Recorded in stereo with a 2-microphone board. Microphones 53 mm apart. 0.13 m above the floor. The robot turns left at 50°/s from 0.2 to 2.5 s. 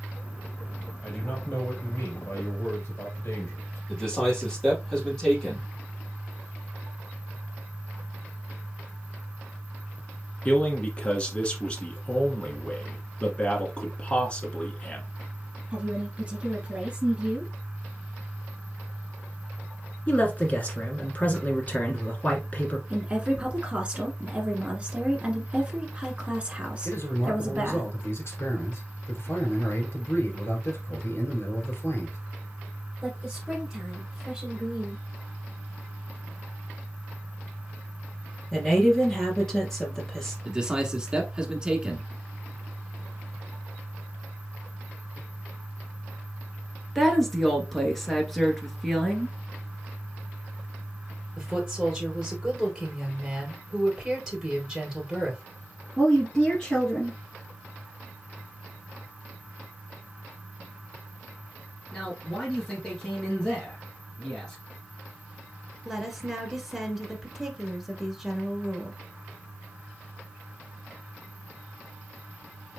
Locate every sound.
1.0 s a man speaking: 160° left, 2.5 m; by 3.8 s 90° left, 2.5 m
3.9 s a man speaking: 15° left (ahead or behind), 3 m
10.4 s a man speaking: 20° left (ahead or behind), 1.2 m
15.7 s a woman speaking: 25° right (ahead or behind), 2 m
20.1 s a man speaking: 30° left (ahead or behind), 1.7 m
22.9 s a woman speaking: 25° right (ahead or behind), 1.3 m
26.9 s a man speaking: 55° left (ahead or behind), 2 m
33.0 s a woman speaking: 5° right (ahead or behind), 2.5 m
38.5 s a woman speaking: 10° left (ahead or behind), 2.5 m
40.5 s a man speaking: 20° right (ahead or behind), 1.1 m
47.0 s a woman speaking: 5° left (ahead or behind), 1.5 m
51.4 s a woman speaking: 5° right (ahead or behind), 3 m
56.0 s a woman speaking: 15° left (ahead or behind), 1.8 m
61.9 s a man speaking: 15° left (ahead or behind), 2.5 m
65.8 s a woman speaking: 10° right (ahead or behind), 1.2 m